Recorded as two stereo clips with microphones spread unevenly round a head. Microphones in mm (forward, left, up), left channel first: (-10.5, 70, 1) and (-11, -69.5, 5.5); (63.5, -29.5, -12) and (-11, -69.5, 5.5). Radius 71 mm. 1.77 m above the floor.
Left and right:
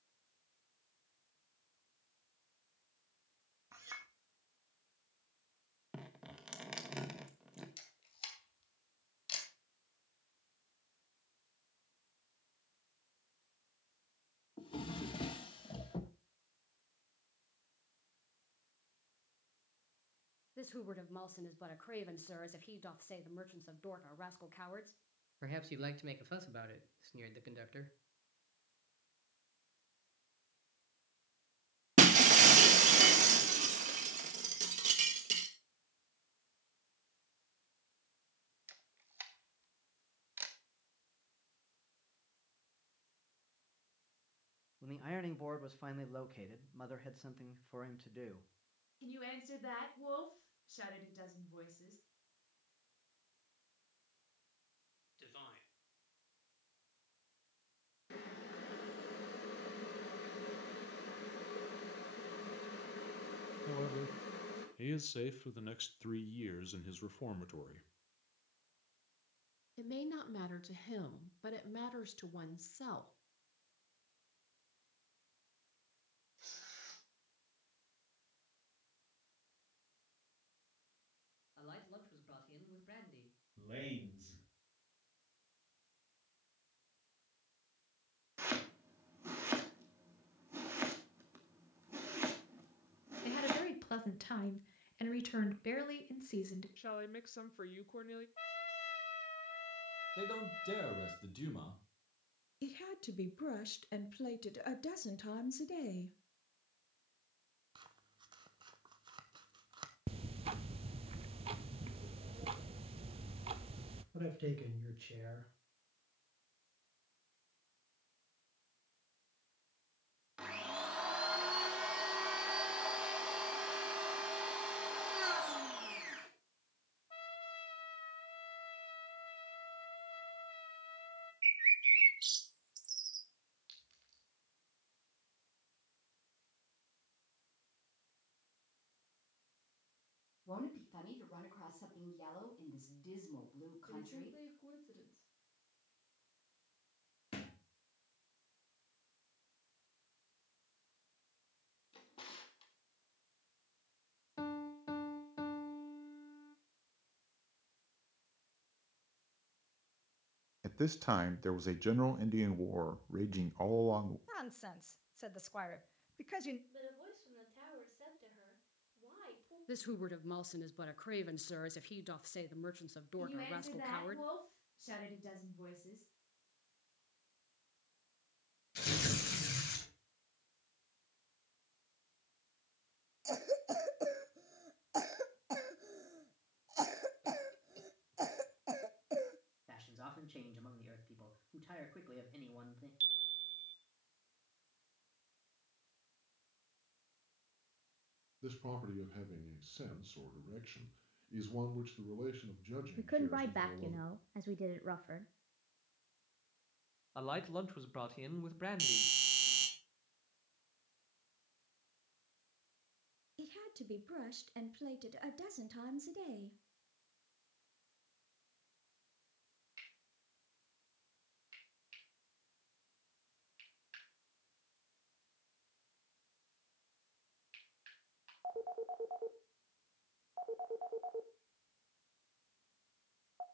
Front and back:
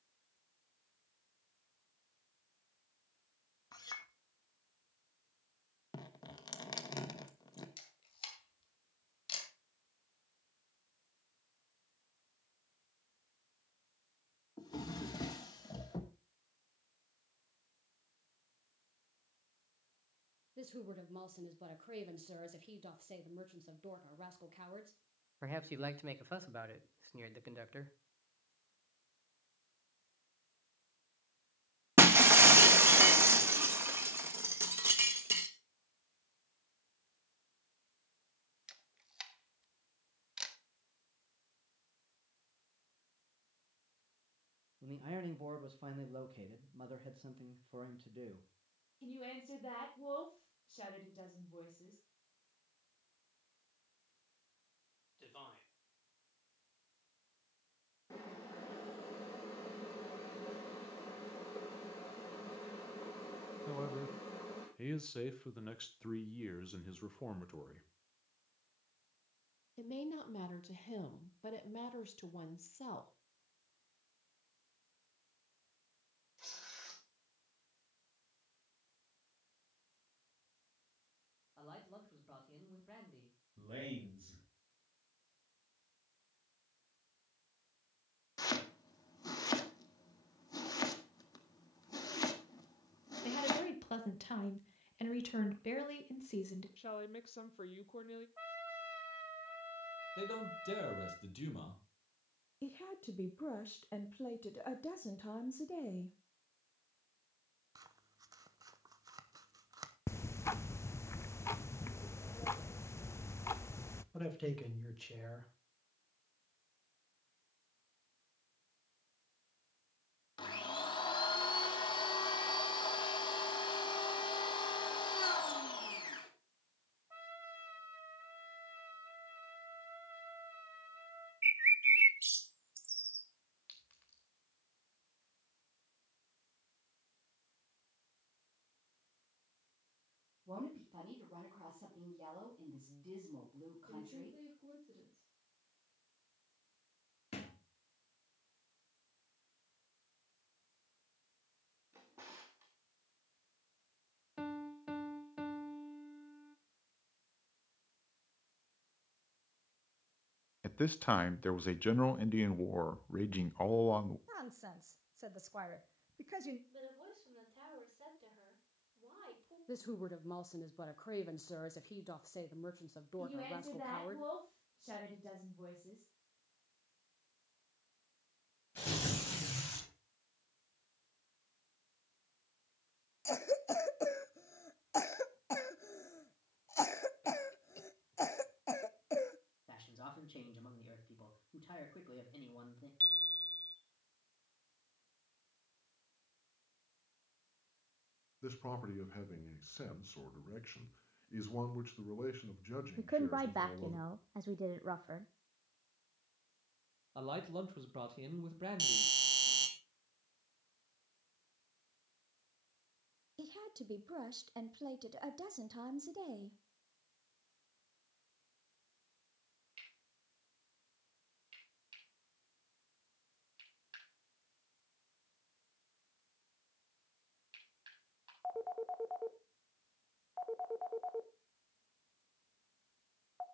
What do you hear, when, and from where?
3.7 s a clink: 20° right, 2 m
5.9 s dripping: 10° right, 1.3 m
7.8 s a camera shutter: 45° left, 2 m
14.6 s a drawer: 60° left, 1.2 m
20.6 s a woman speaking: 170° left, 1.4 m
25.4 s a man speaking: 95° right, 1.2 m
32.0 s breaking glass: 105° right, 1.5 m
38.7 s a camera shutter: 135° right, 0.9 m
44.8 s a man speaking: 175° right, 1.5 m
49.0 s a woman speaking: 85° left, 3.5 m
55.2 s a man speaking: 110° left, 4.5 m
58.1 s boiling: 105° left, 2.5 m
63.7 s a man speaking: 120° left, 0.9 m
69.8 s a woman speaking: 65° left, 1.1 m
76.4 s tearing paper: 70° right, 5.5 m
81.6 s a man speaking: 115° left, 4.5 m
83.6 s a man speaking: 135° right, 7 m
88.4 s chopping: 20° right, 1.8 m
93.2 s a woman speaking: 55° left, 1.8 m
96.8 s a woman speaking: 60° left, 0.8 m
98.4 s a trumpet: 135° left, 1.2 m
100.2 s a man speaking: 30° left, 2.5 m
102.6 s a woman speaking: 110° left, 1.0 m
107.8 s scissors: 140° right, 0.9 m
110.1 s ticking: 40° right, 0.5 m
114.1 s a man speaking: 60° right, 3.5 m
120.4 s a blender: 5° right, 2 m
127.1 s a trumpet: 145° left, 1.3 m
131.4 s a bird: 130° right, 0.5 m
133.7 s a clink: 45° right, 4 m
140.5 s a woman speaking: 150° left, 3.5 m
143.8 s a woman speaking: 160° left, 4 m
147.3 s a thud: 35° left, 2.5 m
151.9 s a drawer: 145° left, 2 m
154.4 s a piano: 145° left, 0.8 m
160.6 s a man speaking: 50° right, 0.7 m
164.3 s a woman speaking: 175° left, 0.8 m
166.7 s a woman speaking: 135° right, 7 m
169.7 s a woman speaking: 100° left, 0.8 m
173.2 s a woman speaking: 125° left, 3 m
178.8 s tearing paper: 110° left, 4 m
183.2 s a cough: 35° right, 0.7 m
189.7 s a man speaking: 5° right, 3 m
193.0 s a chime: 45° right, 1.0 m
198.4 s a man speaking: 35° right, 2.5 m
203.0 s a woman speaking: 120° right, 0.6 m
207.2 s a man speaking: 175° left, 1.6 m
208.8 s a doorbell: 110° right, 2 m
213.4 s a woman speaking: 110° right, 1.2 m
219.8 s cutlery clinking: 155° right, 5 m
221.9 s cutlery clinking: 125° right, 6.5 m
228.4 s a phone ringing: 85° right, 1.1 m